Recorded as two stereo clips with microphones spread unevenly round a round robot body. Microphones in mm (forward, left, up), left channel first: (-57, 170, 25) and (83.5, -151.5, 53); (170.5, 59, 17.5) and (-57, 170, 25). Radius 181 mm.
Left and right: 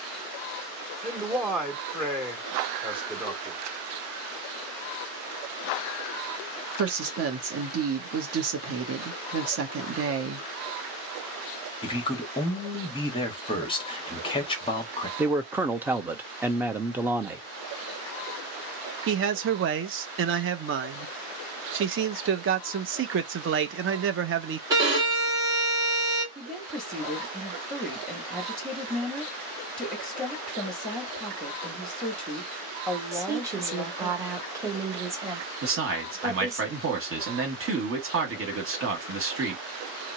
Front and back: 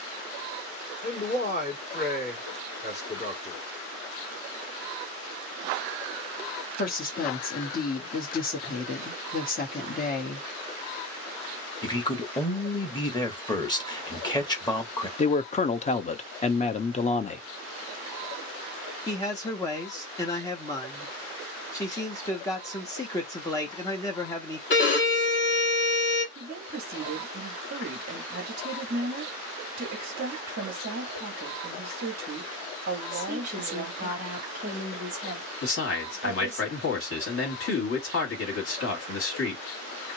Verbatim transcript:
"And why, pray?" asked the doctor. Her suspense, indeed, was dissipated the second day. If he could only be there first and catch Bob Cratchit. They were Colonel Talbot and Madame Delaunay. He has her ways, and I have mine. She seems to have got some secrets of late, and I never have any... He then proceeded in a hurried and agitated manner to extract from a side pocket of his surtout a large Sneakers you've got out came into his head. Besides, I might frighten horses, and then, too, it's hard to get a good start from the street.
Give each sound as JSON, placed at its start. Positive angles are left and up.
{"t": 1.0, "sound": "a man speaking", "azimuth_deg": 10, "distance_m": 1.7}
{"t": 6.8, "sound": "a woman speaking", "azimuth_deg": -45, "distance_m": 0.9}
{"t": 11.8, "sound": "a man speaking", "azimuth_deg": 45, "distance_m": 1.1}
{"t": 15.2, "sound": "a man speaking", "azimuth_deg": 20, "distance_m": 0.5}
{"t": 19.1, "sound": "a man speaking", "azimuth_deg": -90, "distance_m": 0.5}
{"t": 24.7, "sound": "a violin", "azimuth_deg": 15, "distance_m": 1.3}
{"t": 26.4, "sound": "a woman speaking", "azimuth_deg": -165, "distance_m": 0.9}
{"t": 33.1, "sound": "a woman speaking", "azimuth_deg": -150, "distance_m": 1.1}
{"t": 35.6, "sound": "a man speaking", "azimuth_deg": -15, "distance_m": 1.6}